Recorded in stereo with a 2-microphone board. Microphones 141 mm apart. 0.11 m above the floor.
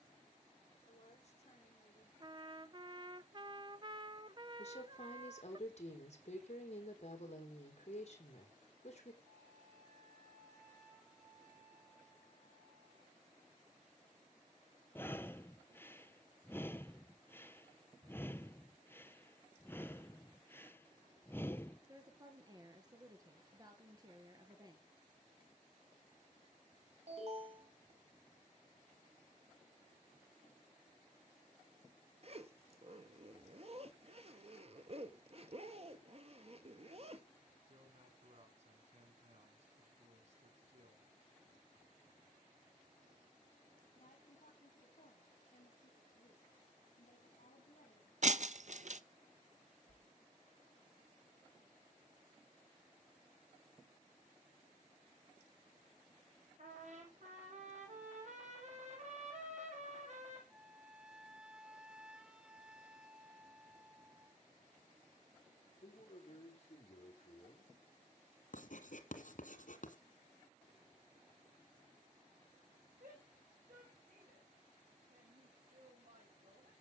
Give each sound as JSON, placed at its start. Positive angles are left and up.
{"t": 0.9, "sound": "a woman speaking", "side_deg": 50, "distance_m": 6.5}
{"t": 2.2, "sound": "a trumpet", "side_deg": -35, "distance_m": 0.5}
{"t": 4.6, "sound": "a woman speaking", "side_deg": 50, "distance_m": 6.0}
{"t": 9.2, "sound": "a flute", "side_deg": 0, "distance_m": 6.0}
{"t": 14.9, "sound": "breathing", "side_deg": 15, "distance_m": 0.9}
{"t": 21.9, "sound": "a woman speaking", "side_deg": -30, "distance_m": 2.5}
{"t": 27.1, "sound": "an alarm", "side_deg": -50, "distance_m": 5.0}
{"t": 32.2, "sound": "a zipper", "side_deg": -45, "distance_m": 1.2}
{"t": 37.7, "sound": "a man speaking", "side_deg": -50, "distance_m": 4.0}
{"t": 44.0, "sound": "a woman speaking", "side_deg": 65, "distance_m": 4.5}
{"t": 48.2, "sound": "breaking glass", "side_deg": -60, "distance_m": 0.7}
{"t": 49.9, "sound": "a whoosh", "side_deg": -55, "distance_m": 3.0}
{"t": 56.6, "sound": "a trumpet", "side_deg": -55, "distance_m": 5.0}
{"t": 60.5, "sound": "a flute", "side_deg": -5, "distance_m": 0.5}
{"t": 65.8, "sound": "a man speaking", "side_deg": 45, "distance_m": 5.5}
{"t": 68.5, "sound": "writing", "side_deg": 65, "distance_m": 1.9}
{"t": 73.0, "sound": "a shout", "side_deg": -80, "distance_m": 9.0}